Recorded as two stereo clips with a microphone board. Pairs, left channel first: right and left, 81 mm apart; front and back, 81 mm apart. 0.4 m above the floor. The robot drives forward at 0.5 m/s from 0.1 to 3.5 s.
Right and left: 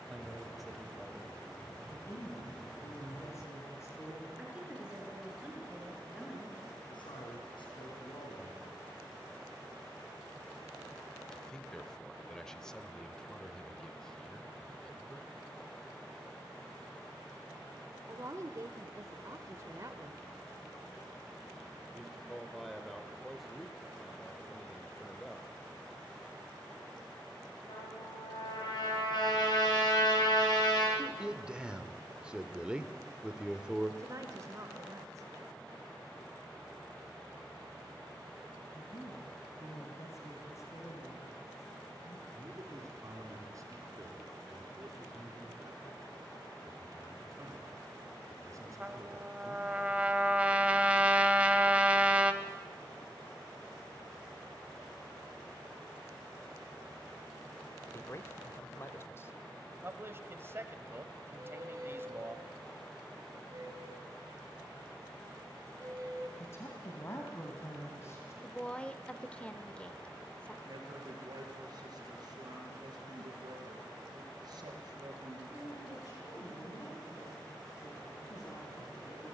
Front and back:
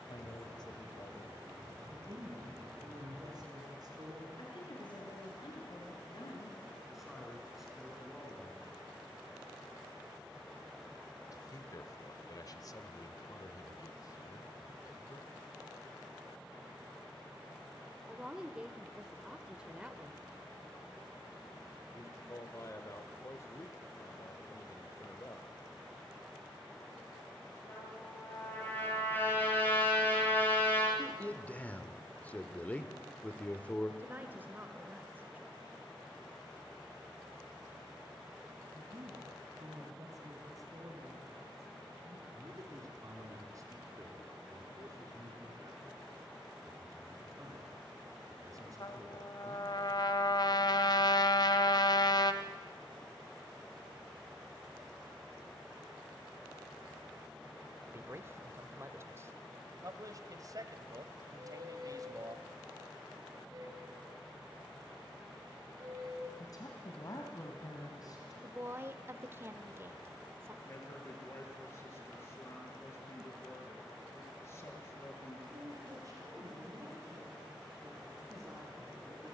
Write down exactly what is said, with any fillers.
I know it was a big party. But I should suddenly encounter him again. A long engagement doesn't often turn out well. You used to call by about twice a week to find out if anything turned up. Put it down, said Billy, with the authority. Tonight is not the night. Be brief and come to my business. Published his second book containing these laws. Protect the Blackbird parents. The boy of the Cannon Gate. Ever the joyful sister swan, husband the daughter, with such loving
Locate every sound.
0.1 s a man speaking: straight ahead, 3 m
1.9 s a woman speaking: 140° right, 5.5 m; by 4.3 s 145° right, 6.5 m
4.4 s a woman speaking: 10° left, 5 m
6.9 s a man speaking: 90° right, 5 m
11.3 s a man speaking: 10° right, 1.4 m
18.1 s a woman speaking: 110° left, 1.0 m
21.9 s a man speaking: straight ahead, 1.4 m
27.7 s a trumpet: 65° right, 8.5 m
31.0 s a man speaking: 30° left, 1.4 m
34.0 s a woman speaking: 120° left, 1.9 m
38.7 s a woman speaking: 140° right, 2.5 m
42.3 s a man speaking: 140° left, 4 m
48.8 s a trumpet: 20° left, 1.6 m
57.9 s a man speaking: 135° right, 1.4 m
59.8 s a man speaking: 145° left, 1.8 m
61.4 s a squeak: 140° left, 4 m
66.4 s a woman speaking: 35° right, 2.5 m
68.4 s a woman speaking: 155° right, 1.0 m
70.6 s a man speaking: 55° left, 5.5 m
75.5 s a woman speaking: 130° right, 9.5 m